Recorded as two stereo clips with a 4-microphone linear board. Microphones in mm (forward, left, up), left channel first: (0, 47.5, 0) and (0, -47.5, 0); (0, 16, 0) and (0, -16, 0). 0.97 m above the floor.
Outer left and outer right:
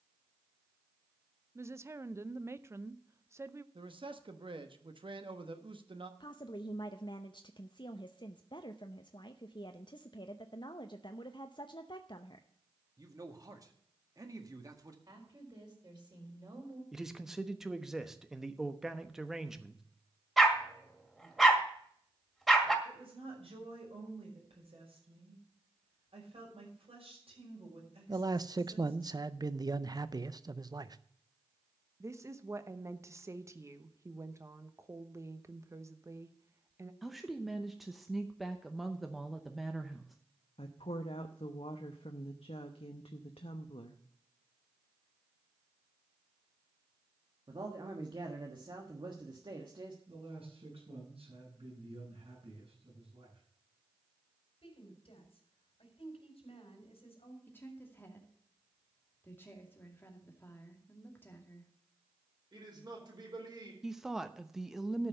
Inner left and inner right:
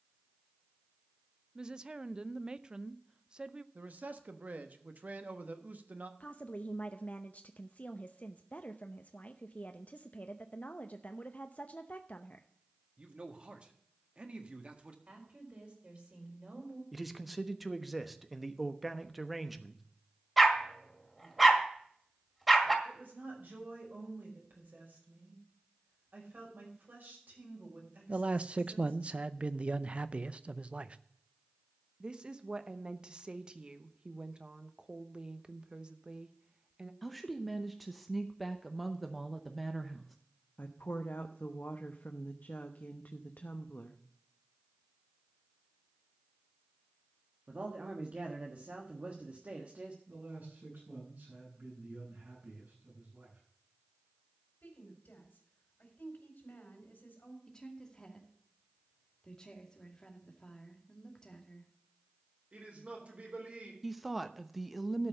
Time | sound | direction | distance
1.6 | a woman speaking | 30° right (ahead or behind) | 0.5 m
3.8 | a man speaking | 60° right (ahead or behind) | 1.0 m
6.2 | a woman speaking | 55° left (ahead or behind) | 0.7 m
13.0 | a man speaking | 35° right (ahead or behind) | 1.7 m
15.1 | a woman speaking | 45° right (ahead or behind) | 4.5 m
16.9 | a man speaking | 5° right (ahead or behind) | 1.0 m
20.4 | a dog barking | centre (ahead or behind) | 1.8 m
22.9 | a woman speaking | 75° right (ahead or behind) | 5.5 m
28.1 | a man speaking | 45° right (ahead or behind) | 0.6 m
32.0 | a woman speaking | 30° right (ahead or behind) | 1.0 m
37.0 | a woman speaking | centre (ahead or behind) | 0.8 m
40.6 | a woman speaking | 75° left (ahead or behind) | 0.8 m
47.5 | a man speaking | 50° right (ahead or behind) | 1.3 m
50.1 | a man speaking | 70° right (ahead or behind) | 7.5 m
54.6 | a woman speaking | 75° left (ahead or behind) | 4.5 m
57.5 | a woman speaking | 20° left (ahead or behind) | 2.5 m
62.5 | a man speaking | 45° right (ahead or behind) | 4 m
63.8 | a woman speaking | 5° right (ahead or behind) | 0.8 m